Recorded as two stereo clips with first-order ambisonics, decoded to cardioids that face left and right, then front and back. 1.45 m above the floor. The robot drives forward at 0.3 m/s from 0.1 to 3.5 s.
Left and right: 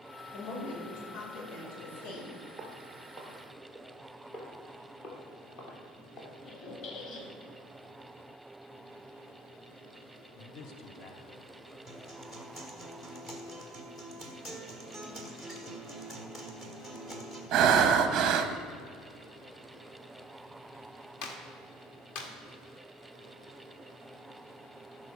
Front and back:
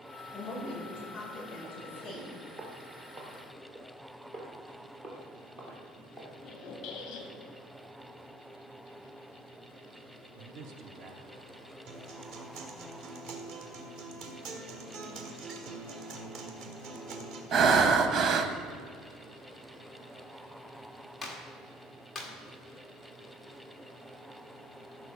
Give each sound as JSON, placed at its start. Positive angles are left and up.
{"t": 0.3, "sound": "a woman speaking", "azimuth_deg": 75, "distance_m": 5.0}
{"t": 2.6, "sound": "footsteps", "azimuth_deg": -170, "distance_m": 1.5}
{"t": 6.4, "sound": "a squeak", "azimuth_deg": 50, "distance_m": 2.0}
{"t": 10.3, "sound": "a man speaking", "azimuth_deg": 135, "distance_m": 1.2}
{"t": 11.9, "sound": "a guitar", "azimuth_deg": 165, "distance_m": 1.4}
{"t": 17.5, "sound": "breathing", "azimuth_deg": -140, "distance_m": 0.9}
{"t": 21.2, "sound": "a clap", "azimuth_deg": 90, "distance_m": 1.9}